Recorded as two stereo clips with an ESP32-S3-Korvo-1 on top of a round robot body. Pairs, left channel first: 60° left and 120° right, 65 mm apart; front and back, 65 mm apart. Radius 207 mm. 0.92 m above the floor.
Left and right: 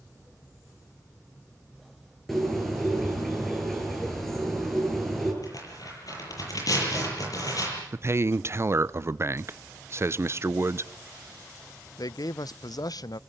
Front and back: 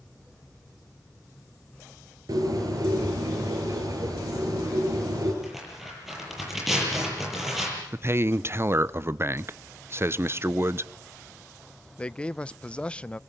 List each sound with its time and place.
2.3 s a bird: 145° left, 6.5 m
5.4 s tearing paper: 90° left, 8 m
7.9 s a man speaking: 150° right, 1.0 m
12.0 s a man speaking: 70° left, 0.6 m